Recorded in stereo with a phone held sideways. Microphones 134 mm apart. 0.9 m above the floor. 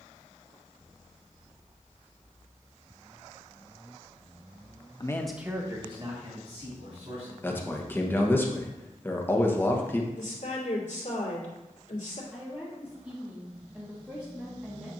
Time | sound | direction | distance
5.0 | a man speaking | 30° left (ahead or behind) | 0.8 m
7.4 | a man speaking | 15° left (ahead or behind) | 0.9 m
10.2 | a woman speaking | 65° left (ahead or behind) | 2.5 m
12.3 | a woman speaking | 10° right (ahead or behind) | 1.5 m